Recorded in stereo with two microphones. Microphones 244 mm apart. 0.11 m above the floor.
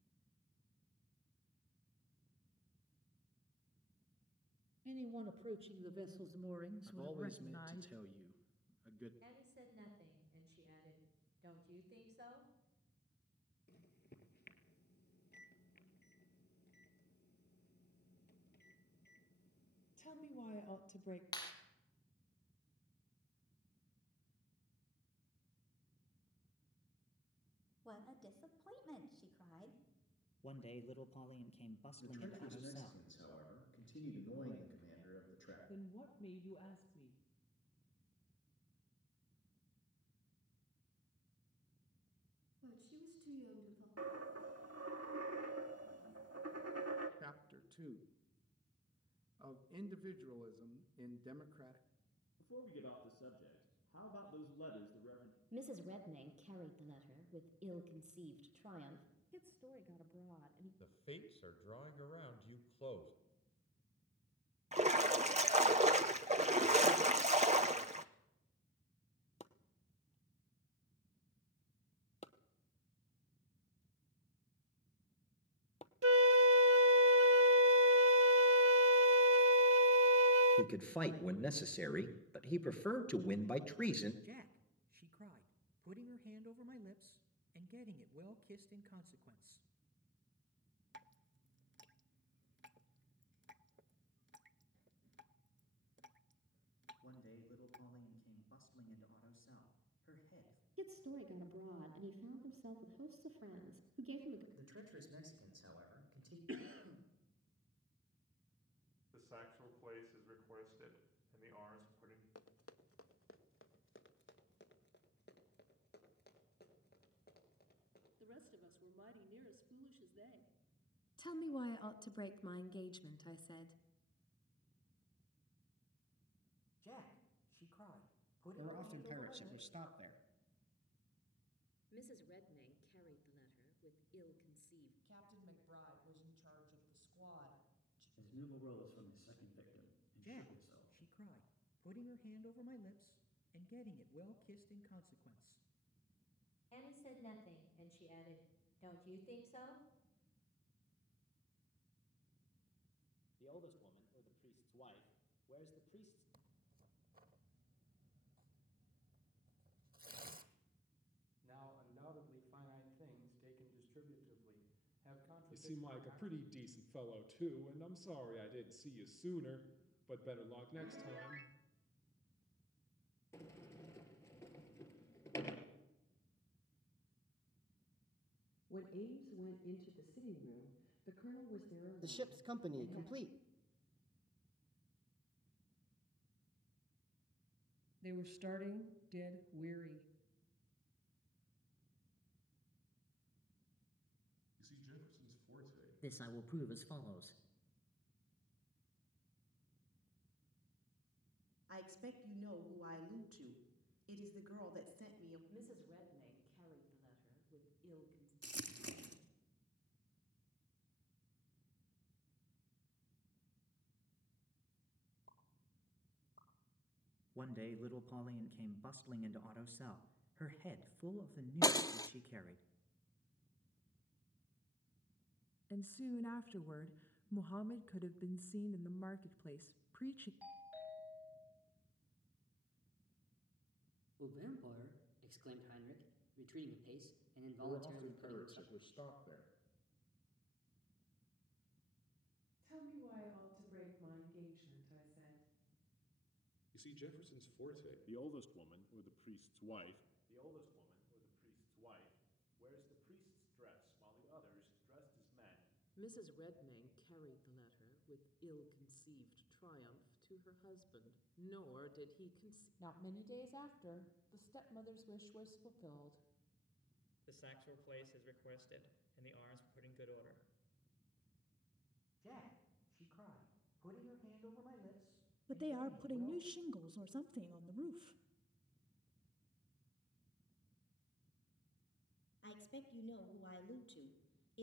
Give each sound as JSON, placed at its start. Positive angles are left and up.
{"t": 4.8, "sound": "a man speaking", "side_deg": -30, "distance_m": 1.9}
{"t": 6.9, "sound": "a man speaking", "side_deg": -5, "distance_m": 1.3}
{"t": 9.2, "sound": "a woman speaking", "side_deg": -45, "distance_m": 7.5}
{"t": 13.7, "sound": "a microwave", "side_deg": 40, "distance_m": 1.6}
{"t": 20.0, "sound": "a woman speaking", "side_deg": 30, "distance_m": 3.0}
{"t": 21.3, "sound": "a clap", "side_deg": 15, "distance_m": 3.0}
{"t": 27.9, "sound": "a woman speaking", "side_deg": 0, "distance_m": 4.5}
{"t": 30.4, "sound": "a man speaking", "side_deg": 25, "distance_m": 1.9}
{"t": 32.0, "sound": "a man speaking", "side_deg": 50, "distance_m": 6.0}
{"t": 35.7, "sound": "a woman speaking", "side_deg": 25, "distance_m": 2.5}
{"t": 42.6, "sound": "a woman speaking", "side_deg": -70, "distance_m": 10.0}
{"t": 44.0, "sound": "a dropped coin", "side_deg": -80, "distance_m": 2.5}
{"t": 47.2, "sound": "a man speaking", "side_deg": -20, "distance_m": 1.4}
{"t": 52.4, "sound": "a man speaking", "side_deg": 75, "distance_m": 4.0}
{"t": 55.5, "sound": "a woman speaking", "side_deg": -30, "distance_m": 3.5}
{"t": 59.3, "sound": "a woman speaking", "side_deg": -10, "distance_m": 2.5}
{"t": 60.8, "sound": "a man speaking", "side_deg": 25, "distance_m": 1.5}
{"t": 64.7, "sound": "a splash", "side_deg": -30, "distance_m": 1.0}
{"t": 69.4, "sound": "chopping", "side_deg": 30, "distance_m": 0.9}
{"t": 76.0, "sound": "a flute", "side_deg": -65, "distance_m": 0.5}
{"t": 80.6, "sound": "a man speaking", "side_deg": 5, "distance_m": 2.5}
{"t": 84.2, "sound": "a man speaking", "side_deg": -40, "distance_m": 1.4}
{"t": 90.9, "sound": "dripping", "side_deg": -50, "distance_m": 0.5}
{"t": 97.0, "sound": "a man speaking", "side_deg": 55, "distance_m": 5.5}
{"t": 100.8, "sound": "a woman speaking", "side_deg": -65, "distance_m": 3.0}
{"t": 104.5, "sound": "a man speaking", "side_deg": -75, "distance_m": 6.5}
{"t": 106.5, "sound": "a cough", "side_deg": -60, "distance_m": 3.5}
{"t": 109.1, "sound": "a man speaking", "side_deg": -15, "distance_m": 7.0}
{"t": 112.3, "sound": "running footsteps", "side_deg": 80, "distance_m": 1.2}
{"t": 118.2, "sound": "a woman speaking", "side_deg": -60, "distance_m": 3.0}
{"t": 121.2, "sound": "a woman speaking", "side_deg": 20, "distance_m": 1.4}
{"t": 126.8, "sound": "a man speaking", "side_deg": 10, "distance_m": 5.0}
{"t": 128.6, "sound": "a man speaking", "side_deg": -25, "distance_m": 2.0}
{"t": 131.9, "sound": "a woman speaking", "side_deg": 45, "distance_m": 2.5}
{"t": 135.1, "sound": "a woman speaking", "side_deg": -65, "distance_m": 4.0}
{"t": 138.2, "sound": "a man speaking", "side_deg": 60, "distance_m": 4.5}
{"t": 140.2, "sound": "a man speaking", "side_deg": 35, "distance_m": 1.4}
{"t": 146.7, "sound": "a woman speaking", "side_deg": 25, "distance_m": 8.0}
{"t": 153.4, "sound": "a man speaking", "side_deg": 25, "distance_m": 3.5}
{"t": 156.3, "sound": "tearing paper", "side_deg": -40, "distance_m": 1.2}
{"t": 161.4, "sound": "a man speaking", "side_deg": -30, "distance_m": 7.5}
{"t": 165.5, "sound": "a man speaking", "side_deg": 0, "distance_m": 2.5}
{"t": 170.8, "sound": "a piano", "side_deg": -50, "distance_m": 1.5}
{"t": 173.3, "sound": "a sliding door", "side_deg": 10, "distance_m": 2.5}
{"t": 178.7, "sound": "a woman speaking", "side_deg": 40, "distance_m": 3.5}
{"t": 182.0, "sound": "a man speaking", "side_deg": -20, "distance_m": 1.4}
{"t": 188.0, "sound": "a woman speaking", "side_deg": -40, "distance_m": 1.9}
{"t": 194.6, "sound": "a man speaking", "side_deg": -70, "distance_m": 5.5}
{"t": 196.0, "sound": "a man speaking", "side_deg": 10, "distance_m": 1.7}
{"t": 201.7, "sound": "a woman speaking", "side_deg": -70, "distance_m": 4.5}
{"t": 205.5, "sound": "a woman speaking", "side_deg": -20, "distance_m": 9.5}
{"t": 208.4, "sound": "crumpling", "side_deg": -75, "distance_m": 2.0}
{"t": 215.3, "sound": "a pop", "side_deg": 45, "distance_m": 2.0}
{"t": 217.3, "sound": "a man speaking", "side_deg": -10, "distance_m": 1.6}
{"t": 221.6, "sound": "breaking glass", "side_deg": 15, "distance_m": 0.6}
{"t": 225.7, "sound": "a woman speaking", "side_deg": 10, "distance_m": 1.1}
{"t": 230.4, "sound": "a doorbell", "side_deg": -5, "distance_m": 6.0}
{"t": 234.2, "sound": "a man speaking", "side_deg": -70, "distance_m": 3.0}
{"t": 237.6, "sound": "a man speaking", "side_deg": 20, "distance_m": 2.5}
{"t": 242.6, "sound": "a woman speaking", "side_deg": -35, "distance_m": 10.0}
{"t": 246.7, "sound": "a man speaking", "side_deg": 60, "distance_m": 2.5}
{"t": 248.1, "sound": "a man speaking", "side_deg": 25, "distance_m": 1.2}
{"t": 250.3, "sound": "a man speaking", "side_deg": -25, "distance_m": 7.5}
{"t": 256.0, "sound": "a woman speaking", "side_deg": 20, "distance_m": 1.6}
{"t": 262.8, "sound": "a woman speaking", "side_deg": 15, "distance_m": 3.5}
{"t": 267.3, "sound": "a man speaking", "side_deg": 55, "distance_m": 2.5}
{"t": 272.2, "sound": "a man speaking", "side_deg": 0, "distance_m": 6.0}
{"t": 275.5, "sound": "a woman speaking", "side_deg": -20, "distance_m": 1.2}
{"t": 282.4, "sound": "a woman speaking", "side_deg": 50, "distance_m": 3.5}